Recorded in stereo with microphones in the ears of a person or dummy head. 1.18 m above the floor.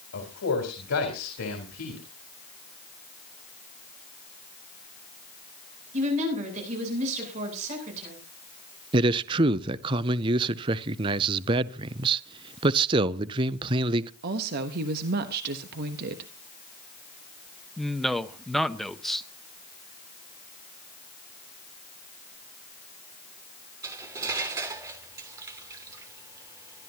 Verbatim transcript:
Of course, Geist stampede. He remembered that he was Mister Forbes' secretary. It is true that common usage recognizes bad dreams, but still, the dream plainly... Also, he was much disappointed. No, not notes.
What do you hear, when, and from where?
0.1 s a man speaking: 90° left, 4 m
5.9 s a woman speaking: 40° right (ahead or behind), 9.5 m
8.9 s a man speaking: 25° right (ahead or behind), 0.6 m
14.2 s a woman speaking: 55° right (ahead or behind), 1.2 m
17.8 s a man speaking: centre (ahead or behind), 1.2 m
23.8 s cutlery clinking: 15° right (ahead or behind), 2.5 m